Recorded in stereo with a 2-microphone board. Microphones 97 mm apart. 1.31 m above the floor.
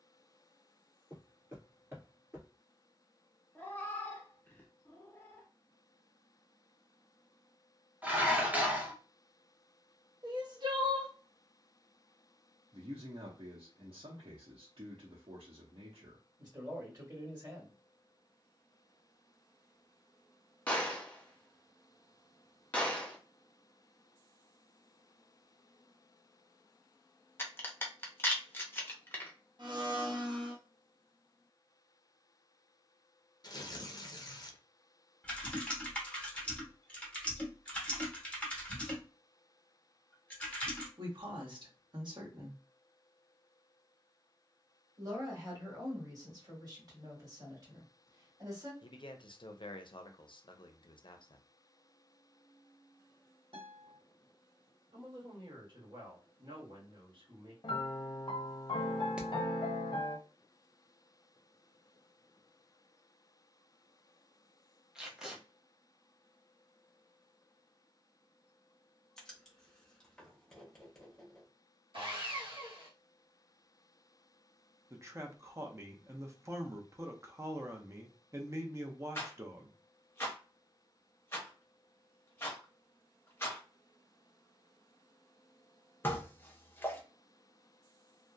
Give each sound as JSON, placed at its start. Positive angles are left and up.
{"t": 1.1, "sound": "footsteps", "side_deg": -25, "distance_m": 1.7}
{"t": 3.5, "sound": "a cat meowing", "side_deg": 20, "distance_m": 0.5}
{"t": 8.0, "sound": "dishes clattering", "side_deg": -15, "distance_m": 0.7}
{"t": 10.2, "sound": "crying", "side_deg": -50, "distance_m": 0.7}
{"t": 12.7, "sound": "a man speaking", "side_deg": -65, "distance_m": 0.8}
{"t": 16.4, "sound": "a man speaking", "side_deg": -45, "distance_m": 1.4}
{"t": 20.7, "sound": "a gunshot", "side_deg": 15, "distance_m": 0.8}
{"t": 27.4, "sound": "a crack", "side_deg": 20, "distance_m": 0.7}
{"t": 29.6, "sound": "a blender", "side_deg": -50, "distance_m": 0.7}
{"t": 33.4, "sound": "tearing paper", "side_deg": 40, "distance_m": 0.5}
{"t": 35.2, "sound": "typing on a keyboard", "side_deg": 10, "distance_m": 0.9}
{"t": 41.0, "sound": "a woman speaking", "side_deg": -50, "distance_m": 1.0}
{"t": 45.0, "sound": "a woman speaking", "side_deg": -40, "distance_m": 1.5}
{"t": 48.8, "sound": "a man speaking", "side_deg": 55, "distance_m": 0.5}
{"t": 53.5, "sound": "a guitar", "side_deg": -55, "distance_m": 1.2}
{"t": 54.9, "sound": "a woman speaking", "side_deg": -55, "distance_m": 1.2}
{"t": 57.6, "sound": "a piano", "side_deg": 55, "distance_m": 0.5}
{"t": 59.2, "sound": "hammering", "side_deg": -10, "distance_m": 0.5}
{"t": 65.0, "sound": "tape being pulled", "side_deg": -5, "distance_m": 0.7}
{"t": 69.2, "sound": "writing", "side_deg": 10, "distance_m": 1.0}
{"t": 71.9, "sound": "sawing", "side_deg": -60, "distance_m": 0.9}
{"t": 74.9, "sound": "a man speaking", "side_deg": -30, "distance_m": 0.6}
{"t": 79.2, "sound": "a rattle", "side_deg": 25, "distance_m": 0.8}
{"t": 86.0, "sound": "dishes clattering", "side_deg": 20, "distance_m": 0.5}